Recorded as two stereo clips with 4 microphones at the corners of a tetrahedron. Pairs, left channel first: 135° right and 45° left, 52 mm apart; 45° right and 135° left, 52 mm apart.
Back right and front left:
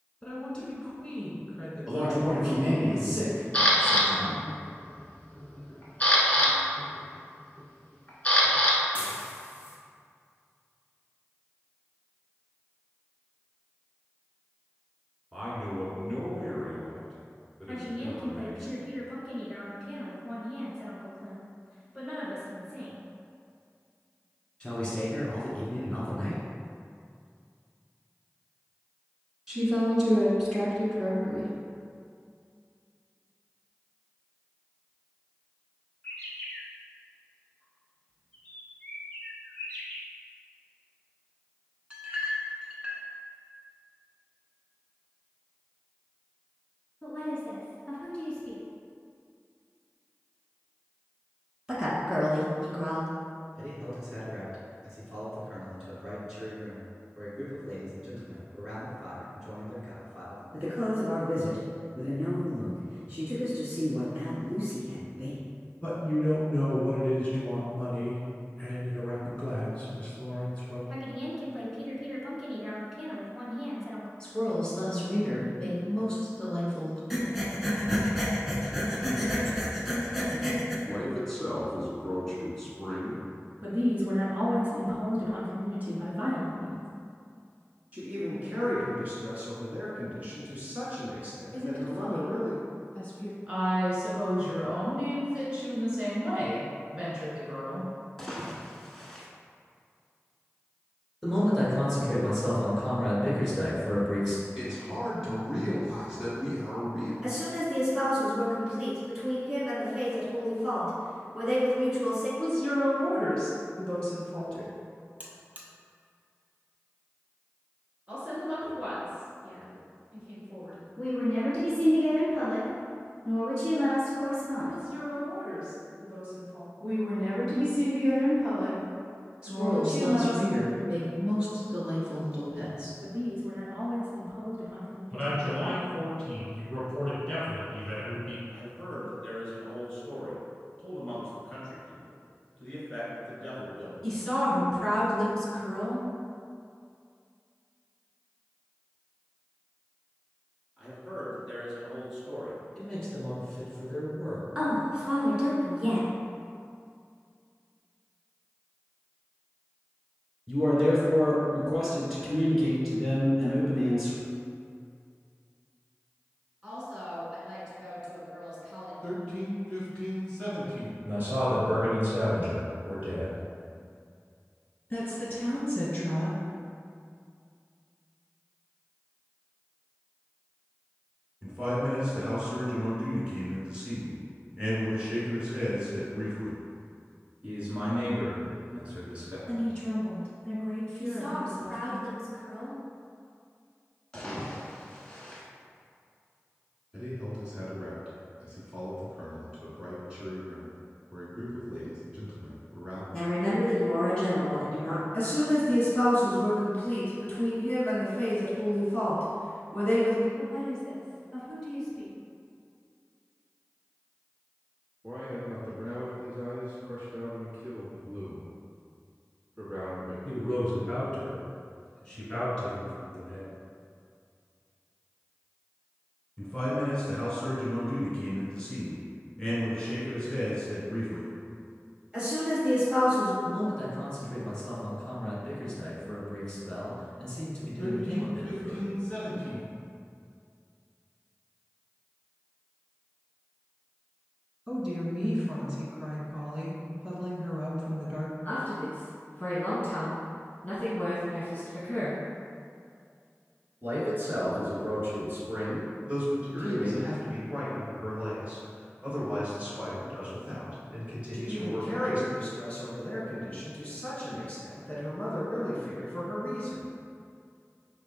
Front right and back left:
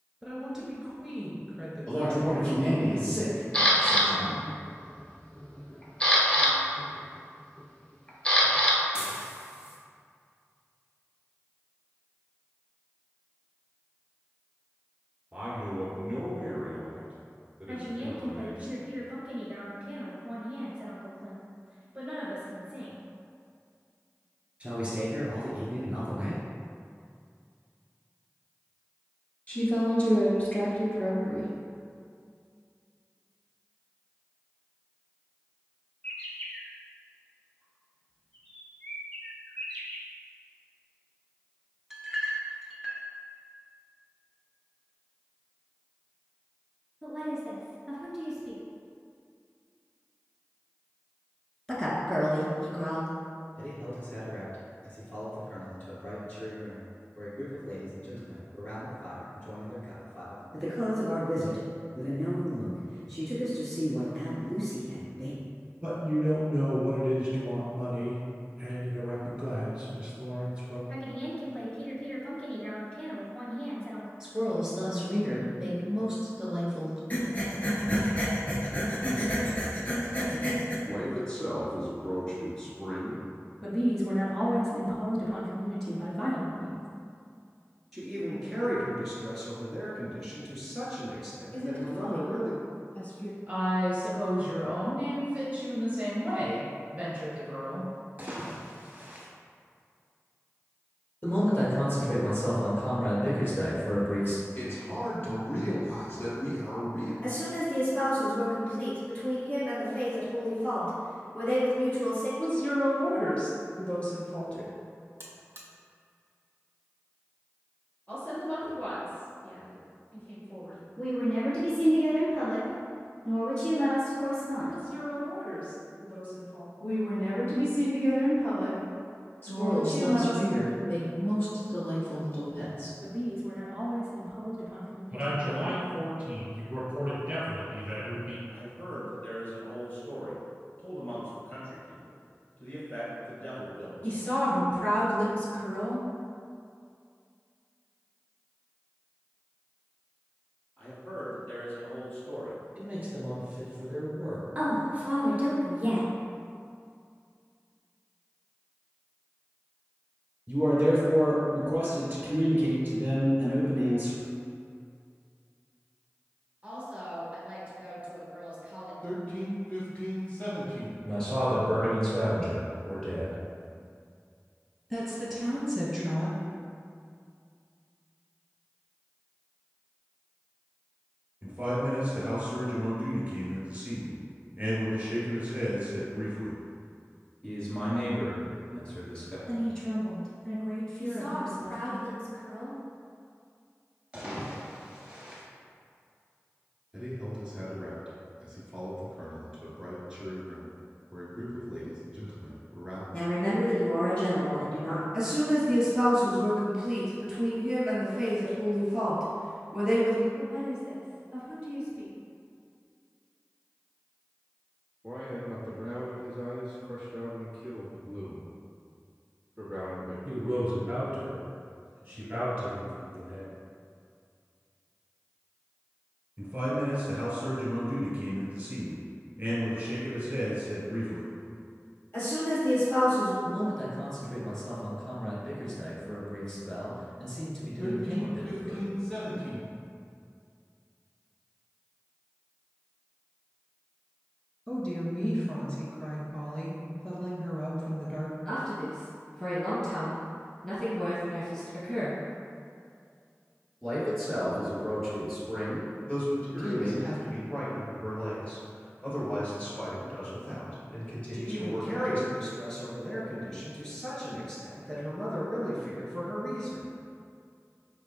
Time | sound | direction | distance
0.2 | a woman speaking | 155° right | 1.0 m
1.9 | a man speaking | 30° right | 1.4 m
3.5 | a camera shutter | 95° right | 0.8 m
8.9 | dishes clattering | 75° left | 1.1 m
15.3 | a man speaking | 135° left | 1.2 m
17.7 | a woman speaking | 125° left | 1.6 m
24.6 | a man speaking | 175° left | 1.4 m
29.5 | a woman speaking | 35° right | 1.2 m
36.0 | a bird | 80° right | 0.8 m
41.9 | a clink | 65° left | 0.6 m
47.0 | a woman speaking | 150° right | 1.3 m
51.7 | a woman speaking | straight ahead | 1.0 m
53.5 | a man speaking | 35° right | 2.0 m
60.5 | a woman speaking | 30° left | 1.5 m
65.8 | a man speaking | 175° left | 1.5 m
70.9 | a woman speaking | 35° right | 1.1 m
74.2 | a woman speaking | 170° right | 1.1 m
77.1 | breathing | 40° right | 0.8 m
80.9 | a man speaking | 75° right | 1.1 m
83.6 | a woman speaking | 30° left | 1.3 m
87.9 | a man speaking | 45° left | 1.4 m
91.5 | a woman speaking | 85° right | 1.6 m
93.5 | a woman speaking | 105° left | 1.4 m
98.2 | a splash | 150° left | 0.8 m
101.2 | a man speaking | 50° right | 1.9 m
104.5 | a man speaking | 40° right | 1.9 m
107.2 | a woman speaking | 25° right | 1.8 m
112.4 | a woman speaking | 75° right | 1.4 m
115.2 | a buzzer | 105° left | 0.6 m
118.1 | a woman speaking | 15° right | 1.9 m
121.0 | a woman speaking | 75° right | 1.2 m
124.7 | a woman speaking | 15° right | 2.0 m
126.8 | a woman speaking | 50° right | 1.8 m
129.4 | a woman speaking | 20° right | 1.7 m
133.0 | a woman speaking | 60° left | 1.4 m
135.1 | a man speaking | 155° left | 1.8 m
138.5 | a man speaking | 70° right | 1.7 m
144.0 | a woman speaking | 55° right | 1.4 m
150.8 | a man speaking | 40° right | 1.8 m
152.8 | a man speaking | 160° left | 1.3 m
154.6 | a woman speaking | 110° left | 1.2 m
160.5 | a man speaking | 125° left | 1.4 m
166.6 | a woman speaking | 115° left | 1.6 m
169.0 | a man speaking | 70° right | 2.0 m
171.0 | a man speaking | 20° left | 1.5 m
174.9 | a woman speaking | 130° right | 1.2 m
181.4 | a man speaking | 105° left | 1.3 m
187.4 | a man speaking | 5° left | 1.5 m
189.5 | a woman speaking | 95° right | 1.6 m
191.0 | a woman speaking | 35° right | 1.6 m
194.1 | a splash | 170° left | 1.2 m
196.9 | a man speaking | 80° left | 1.5 m
203.1 | a woman speaking | 85° right | 1.8 m
205.1 | a woman speaking | 160° right | 1.2 m
210.4 | a woman speaking | 150° left | 1.3 m
215.0 | a man speaking | 50° left | 1.3 m
220.2 | a man speaking | 155° left | 1.7 m
226.4 | a man speaking | 160° left | 1.5 m
232.1 | a woman speaking | 25° right | 1.8 m
233.4 | a man speaking | 105° right | 1.2 m
237.8 | a man speaking | 105° right | 1.8 m
244.7 | a woman speaking | 15° right | 1.1 m
248.4 | a woman speaking | 115° right | 1.2 m
253.8 | a man speaking | 40° left | 1.4 m
256.1 | a man speaking | straight ahead | 1.9 m
261.3 | a man speaking | 110° right | 1.3 m